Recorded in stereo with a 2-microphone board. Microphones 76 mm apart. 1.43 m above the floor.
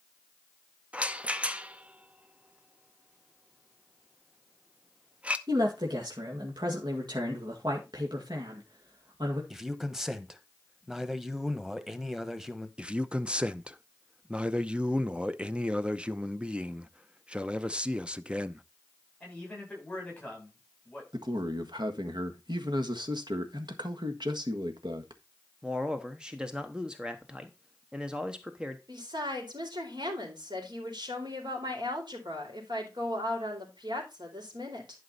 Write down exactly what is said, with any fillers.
He left the guest room and presently returned with a white paper fan, on which... If you consent, neither you nor any other human... If you consent, neither you nor any other human being shall ever see us again. And even if it were to come, what... The glory of having her, even as a sister, and to call her Jessie like that. Moreover, she does not lose her appetite, and is always prepared. Besides, Mister Hammond said he would show me about my algebra if I'd go out on the piazza this minute.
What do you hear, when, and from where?
0.9 s a rattle: 15° right (ahead or behind), 0.7 m
5.5 s a man speaking: 75° right (ahead or behind), 2.0 m
9.5 s a man speaking: 5° right (ahead or behind), 1.1 m
12.8 s a man speaking: 15° right (ahead or behind), 0.7 m
19.2 s a man speaking: 15° left (ahead or behind), 7.5 m
21.1 s a man speaking: 80° right, 1.5 m
25.6 s a man speaking: 10° right (ahead or behind), 1.0 m
28.9 s a woman speaking: 85° right, 4 m